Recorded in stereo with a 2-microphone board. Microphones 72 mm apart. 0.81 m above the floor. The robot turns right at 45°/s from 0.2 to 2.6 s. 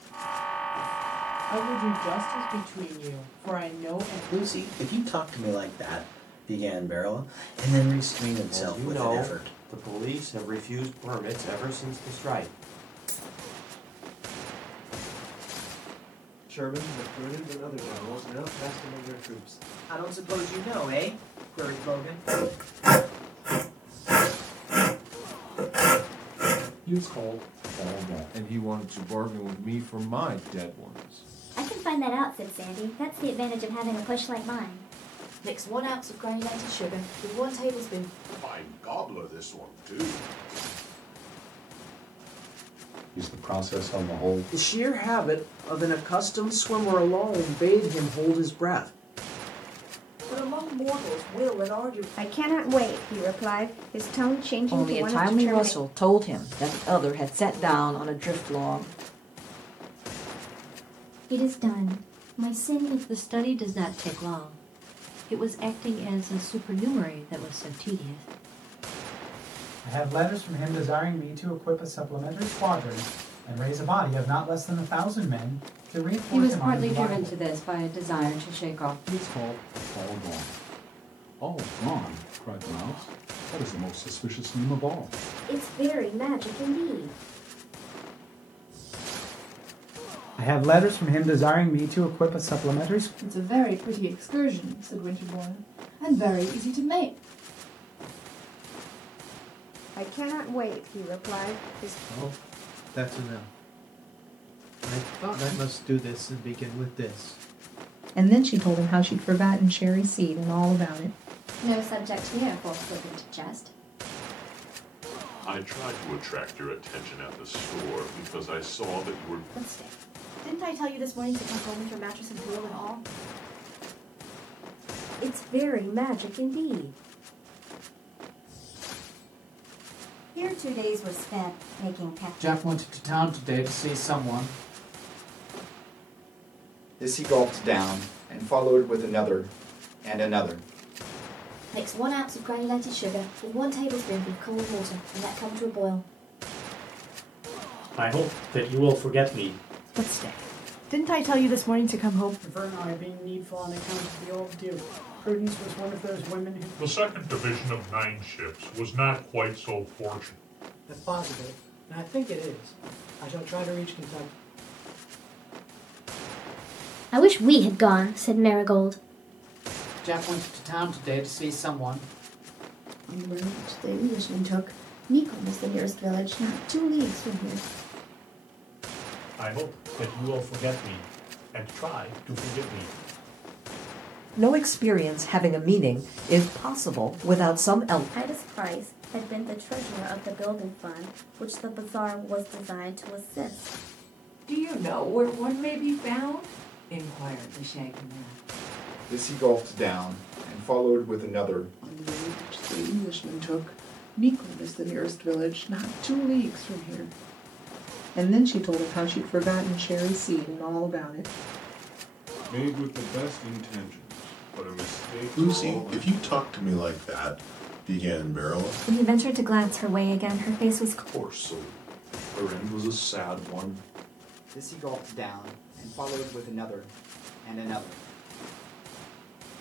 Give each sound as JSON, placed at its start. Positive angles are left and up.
{"t": 1.5, "sound": "a woman speaking", "azimuth_deg": 120, "distance_m": 1.5}
{"t": 4.3, "sound": "a man speaking", "side_deg": -45, "distance_m": 1.3}
{"t": 8.5, "sound": "a man speaking", "side_deg": -40, "distance_m": 1.1}
{"t": 13.1, "sound": "a dropped coin", "side_deg": -45, "distance_m": 1.2}
{"t": 16.5, "sound": "a man speaking", "side_deg": 5, "distance_m": 1.4}
{"t": 19.9, "sound": "a man speaking", "side_deg": 35, "distance_m": 1.1}
{"t": 22.3, "sound": "sawing", "side_deg": 10, "distance_m": 1.1}
{"t": 26.9, "sound": "a man speaking", "side_deg": 20, "distance_m": 1.2}
{"t": 28.3, "sound": "a man speaking", "side_deg": -20, "distance_m": 0.7}
{"t": 31.6, "sound": "a woman speaking", "side_deg": 25, "distance_m": 1.0}
{"t": 35.4, "sound": "a woman speaking", "side_deg": 50, "distance_m": 1.1}
{"t": 38.2, "sound": "a man speaking", "side_deg": -40, "distance_m": 1.4}
{"t": 43.1, "sound": "a man speaking", "side_deg": -70, "distance_m": 1.3}
{"t": 44.5, "sound": "a woman speaking", "side_deg": 55, "distance_m": 0.8}
{"t": 50.3, "sound": "a woman speaking", "side_deg": -65, "distance_m": 1.5}
{"t": 52.2, "sound": "a woman speaking", "side_deg": 15, "distance_m": 0.8}
{"t": 54.7, "sound": "a woman speaking", "side_deg": 15, "distance_m": 0.6}
{"t": 61.3, "sound": "a woman speaking", "side_deg": -50, "distance_m": 0.6}
{"t": 63.1, "sound": "a woman speaking", "side_deg": -15, "distance_m": 0.6}
{"t": 69.8, "sound": "a man speaking", "side_deg": -55, "distance_m": 1.7}
{"t": 76.3, "sound": "a woman speaking", "side_deg": 15, "distance_m": 1.0}
{"t": 79.1, "sound": "a man speaking", "side_deg": 45, "distance_m": 0.7}
{"t": 85.5, "sound": "a woman speaking", "side_deg": -15, "distance_m": 1.4}
{"t": 90.4, "sound": "a man speaking", "side_deg": 35, "distance_m": 0.5}
{"t": 93.2, "sound": "a woman speaking", "side_deg": -65, "distance_m": 1.7}
{"t": 100.0, "sound": "a woman speaking", "side_deg": 45, "distance_m": 0.6}
{"t": 102.1, "sound": "a man speaking", "side_deg": 10, "distance_m": 0.7}
{"t": 108.2, "sound": "a woman speaking", "side_deg": -20, "distance_m": 0.6}
{"t": 111.6, "sound": "a woman speaking", "side_deg": -55, "distance_m": 1.1}
{"t": 115.5, "sound": "a man speaking", "side_deg": 10, "distance_m": 1.1}
{"t": 119.5, "sound": "a woman speaking", "side_deg": -20, "distance_m": 1.1}
{"t": 125.2, "sound": "a woman speaking", "side_deg": -40, "distance_m": 0.6}
{"t": 130.3, "sound": "a woman speaking", "side_deg": -45, "distance_m": 1.4}
{"t": 132.4, "sound": "a man speaking", "side_deg": -50, "distance_m": 1.4}
{"t": 137.0, "sound": "a man speaking", "side_deg": 0, "distance_m": 1.3}
{"t": 141.7, "sound": "a woman speaking", "side_deg": -60, "distance_m": 1.4}
{"t": 148.0, "sound": "a man speaking", "side_deg": -25, "distance_m": 1.1}
{"t": 150.0, "sound": "a woman speaking", "side_deg": 25, "distance_m": 0.5}
{"t": 152.4, "sound": "a man speaking", "side_deg": 10, "distance_m": 1.5}
{"t": 156.8, "sound": "a man speaking", "side_deg": -15, "distance_m": 1.5}
{"t": 160.9, "sound": "a man speaking", "side_deg": 25, "distance_m": 1.1}
{"t": 167.1, "sound": "a woman speaking", "side_deg": -5, "distance_m": 0.6}
{"t": 170.0, "sound": "a man speaking", "side_deg": -10, "distance_m": 1.5}
{"t": 173.1, "sound": "a woman speaking", "side_deg": -60, "distance_m": 0.9}
{"t": 179.4, "sound": "a man speaking", "side_deg": -35, "distance_m": 1.4}
{"t": 184.4, "sound": "a man speaking", "side_deg": -35, "distance_m": 0.6}
{"t": 188.1, "sound": "a woman speaking", "side_deg": -30, "distance_m": 0.7}
{"t": 194.5, "sound": "a woman speaking", "side_deg": 30, "distance_m": 1.1}
{"t": 199.1, "sound": "a man speaking", "side_deg": -20, "distance_m": 1.1}
{"t": 201.8, "sound": "a woman speaking", "side_deg": 10, "distance_m": 0.9}
{"t": 208.2, "sound": "a woman speaking", "side_deg": 15, "distance_m": 0.8}
{"t": 212.5, "sound": "a man speaking", "side_deg": -10, "distance_m": 1.1}
{"t": 215.4, "sound": "a man speaking", "side_deg": 0, "distance_m": 1.4}
{"t": 218.9, "sound": "a woman speaking", "side_deg": -30, "distance_m": 0.6}
{"t": 221.1, "sound": "a man speaking", "side_deg": 20, "distance_m": 1.3}
{"t": 224.6, "sound": "a man speaking", "side_deg": 40, "distance_m": 0.9}